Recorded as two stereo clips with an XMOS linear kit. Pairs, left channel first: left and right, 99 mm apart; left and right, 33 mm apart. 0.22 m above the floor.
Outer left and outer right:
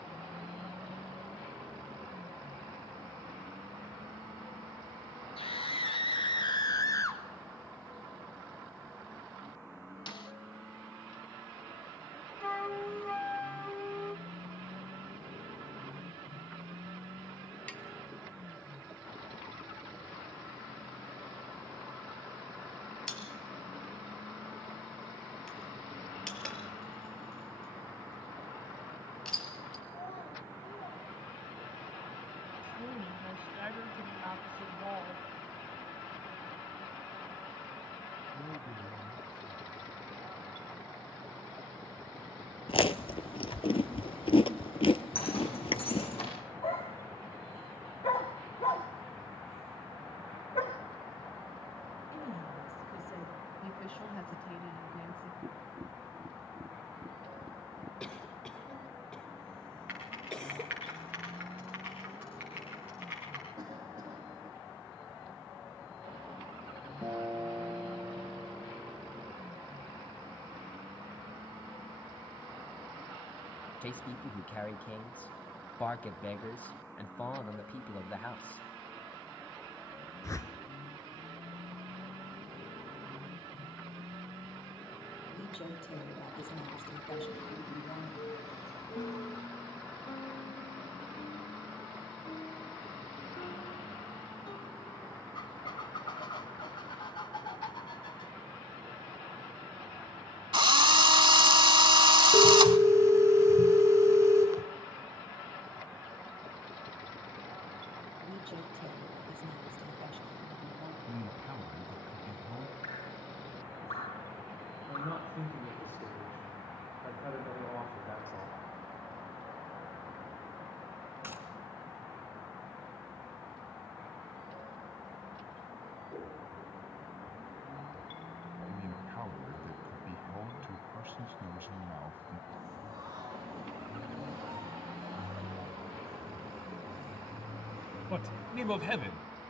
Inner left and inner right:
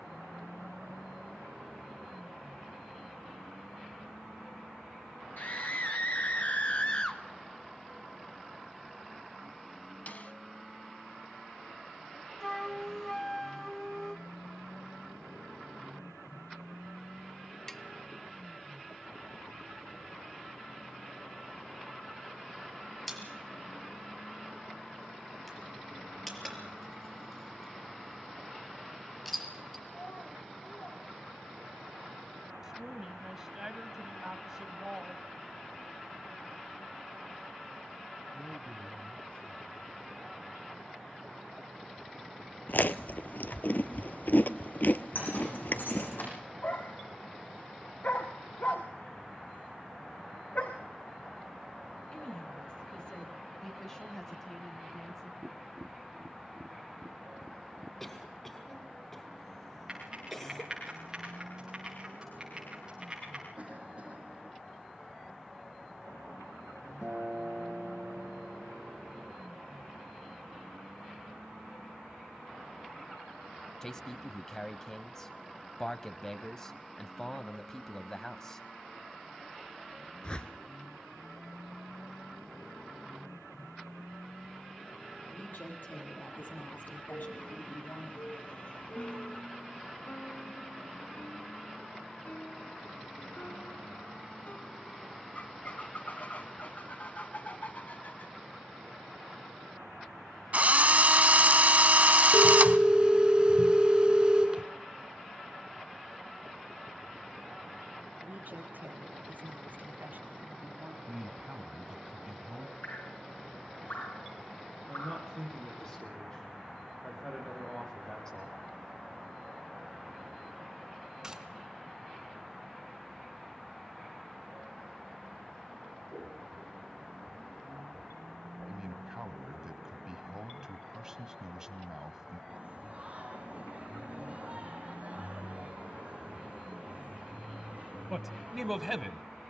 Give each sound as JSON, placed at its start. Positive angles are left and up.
{"t": 5.4, "sound": "a scream", "side_deg": 70, "distance_m": 3.0}
{"t": 10.1, "sound": "a snare drum", "side_deg": 55, "distance_m": 0.7}
{"t": 12.4, "sound": "a flute", "side_deg": 15, "distance_m": 1.0}
{"t": 17.7, "sound": "tapping", "side_deg": 15, "distance_m": 1.2}
{"t": 23.1, "sound": "a pop", "side_deg": 5, "distance_m": 4.5}
{"t": 29.9, "sound": "a child speaking", "side_deg": 85, "distance_m": 7.0}
{"t": 32.6, "sound": "a woman speaking", "side_deg": -15, "distance_m": 1.2}
{"t": 38.3, "sound": "a man speaking", "side_deg": 50, "distance_m": 1.9}
{"t": 42.7, "sound": "chewing", "side_deg": 70, "distance_m": 0.8}
{"t": 45.1, "sound": "keys jangling", "side_deg": 75, "distance_m": 7.5}
{"t": 46.6, "sound": "a dog barking", "side_deg": 75, "distance_m": 4.5}
{"t": 52.1, "sound": "a woman speaking", "side_deg": 30, "distance_m": 4.0}
{"t": 53.6, "sound": "a woman speaking", "side_deg": 15, "distance_m": 1.9}
{"t": 55.4, "sound": "tapping", "side_deg": -20, "distance_m": 0.5}
{"t": 58.0, "sound": "a cough", "side_deg": 15, "distance_m": 2.5}
{"t": 59.9, "sound": "typing on a keyboard", "side_deg": -15, "distance_m": 9.5}
{"t": 63.6, "sound": "a cough", "side_deg": -25, "distance_m": 7.5}
{"t": 67.0, "sound": "a guitar", "side_deg": -15, "distance_m": 6.5}
{"t": 73.8, "sound": "a man speaking", "side_deg": 15, "distance_m": 1.0}
{"t": 80.2, "sound": "a whoosh", "side_deg": 35, "distance_m": 1.2}
{"t": 85.3, "sound": "a woman speaking", "side_deg": 70, "distance_m": 7.0}
{"t": 87.1, "sound": "a bird", "side_deg": 40, "distance_m": 0.7}
{"t": 89.0, "sound": "a piano", "side_deg": 55, "distance_m": 1.3}
{"t": 95.3, "sound": "a squeak", "side_deg": 55, "distance_m": 1.0}
{"t": 100.5, "sound": "a drill", "side_deg": -55, "distance_m": 0.7}
{"t": 102.3, "sound": "a phone ringing", "side_deg": -30, "distance_m": 1.9}
{"t": 108.2, "sound": "a woman speaking", "side_deg": -65, "distance_m": 5.0}
{"t": 111.1, "sound": "a man speaking", "side_deg": -20, "distance_m": 2.5}
{"t": 112.8, "sound": "dripping", "side_deg": 85, "distance_m": 6.5}
{"t": 114.9, "sound": "a man speaking", "side_deg": 20, "distance_m": 9.0}
{"t": 121.2, "sound": "a gunshot", "side_deg": -25, "distance_m": 2.5}
{"t": 126.1, "sound": "scissors", "side_deg": 15, "distance_m": 7.5}
{"t": 128.7, "sound": "a man speaking", "side_deg": -20, "distance_m": 1.5}
{"t": 132.5, "sound": "singing", "side_deg": -30, "distance_m": 6.5}
{"t": 138.1, "sound": "a man speaking", "side_deg": -10, "distance_m": 1.1}